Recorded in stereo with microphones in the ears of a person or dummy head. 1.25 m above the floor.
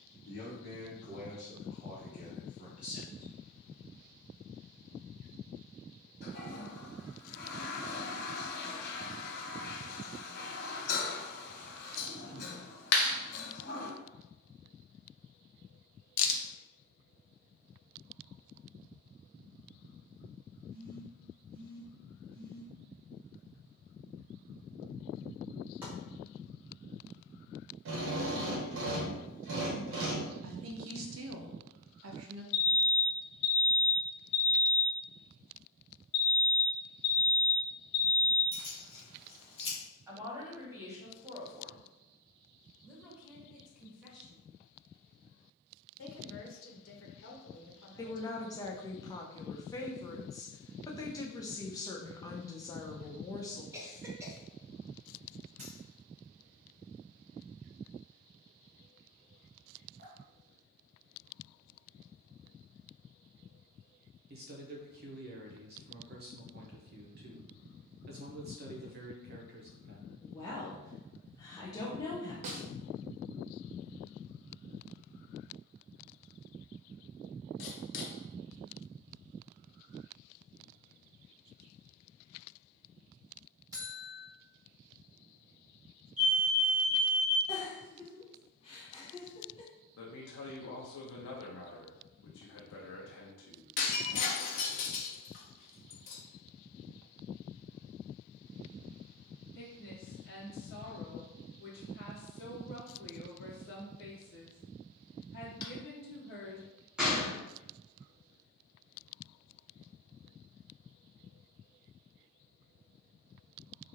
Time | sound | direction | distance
0.2 | a man speaking | 50° left (ahead or behind) | 1.2 m
2.8 | a man speaking | 10° right (ahead or behind) | 1.6 m
6.2 | a toilet flushing | 60° left (ahead or behind) | 1.2 m
12.9 | a clap | 80° left | 1.1 m
16.2 | a crack | 65° left (ahead or behind) | 0.7 m
20.7 | a phone buzzing | 50° right (ahead or behind) | 1.0 m
25.8 | chopping | 15° right (ahead or behind) | 1.3 m
27.9 | a drill | 75° right (ahead or behind) | 0.8 m
30.4 | a woman speaking | 65° right (ahead or behind) | 0.6 m
32.5 | a fire alarm | 35° left (ahead or behind) | 1.1 m
38.5 | keys jangling | 25° left (ahead or behind) | 1.5 m
40.1 | a woman speaking | 20° right (ahead or behind) | 1.3 m
42.8 | a woman speaking | 10° left (ahead or behind) | 1.2 m
46.0 | a woman speaking | 80° left | 1.0 m
48.0 | a woman speaking | 15° left (ahead or behind) | 0.6 m
53.7 | a cough | 10° right (ahead or behind) | 0.9 m
55.6 | a dropped coin | 45° right (ahead or behind) | 1.1 m
60.0 | dripping | 45° right (ahead or behind) | 0.7 m
64.3 | a man speaking | 45° right (ahead or behind) | 0.7 m
70.2 | a woman speaking | 15° left (ahead or behind) | 0.5 m
72.4 | a snare drum | 45° right (ahead or behind) | 0.5 m
77.6 | writing | 65° left (ahead or behind) | 1.0 m
83.7 | a buzzer | 15° right (ahead or behind) | 1.1 m
86.2 | a fire alarm | 40° right (ahead or behind) | 1.7 m
87.5 | a giggle | 25° left (ahead or behind) | 0.9 m
90.0 | a man speaking | 70° left (ahead or behind) | 0.7 m
93.8 | breaking glass | 45° left (ahead or behind) | 0.9 m
99.5 | a woman speaking | 55° left (ahead or behind) | 0.9 m
105.6 | tapping | 30° left (ahead or behind) | 0.8 m
107.0 | a gunshot | 5° right (ahead or behind) | 1.1 m